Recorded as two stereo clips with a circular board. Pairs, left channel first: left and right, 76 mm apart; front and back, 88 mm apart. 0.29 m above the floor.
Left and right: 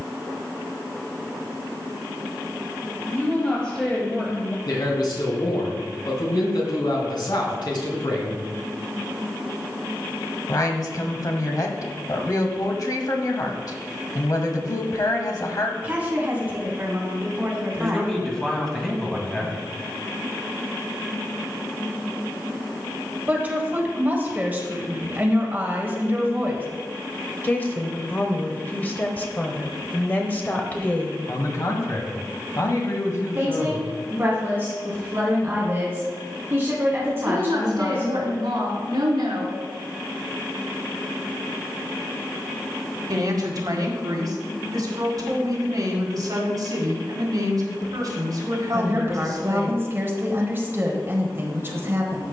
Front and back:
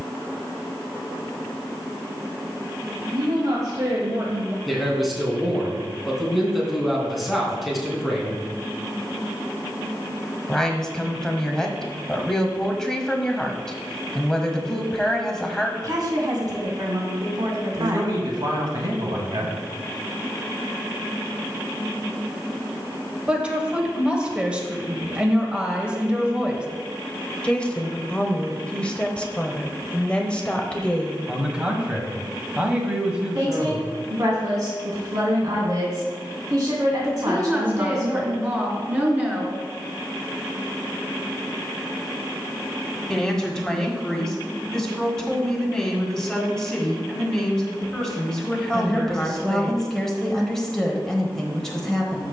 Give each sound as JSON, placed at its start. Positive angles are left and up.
{"t": 3.1, "sound": "a woman speaking", "azimuth_deg": 160, "distance_m": 2.5}
{"t": 4.7, "sound": "a man speaking", "azimuth_deg": 90, "distance_m": 3.0}
{"t": 10.5, "sound": "a woman speaking", "azimuth_deg": 80, "distance_m": 1.3}
{"t": 15.8, "sound": "a woman speaking", "azimuth_deg": -155, "distance_m": 2.5}
{"t": 17.8, "sound": "a man speaking", "azimuth_deg": 175, "distance_m": 2.0}
{"t": 23.3, "sound": "a woman speaking", "azimuth_deg": -120, "distance_m": 1.6}
{"t": 27.4, "sound": "a woman speaking", "azimuth_deg": 60, "distance_m": 1.0}
{"t": 31.3, "sound": "a man speaking", "azimuth_deg": 105, "distance_m": 1.8}
{"t": 33.4, "sound": "a woman speaking", "azimuth_deg": -145, "distance_m": 2.5}
{"t": 37.2, "sound": "a woman speaking", "azimuth_deg": -110, "distance_m": 3.5}
{"t": 43.1, "sound": "a woman speaking", "azimuth_deg": -80, "distance_m": 2.0}
{"t": 48.7, "sound": "a woman speaking", "azimuth_deg": -80, "distance_m": 1.2}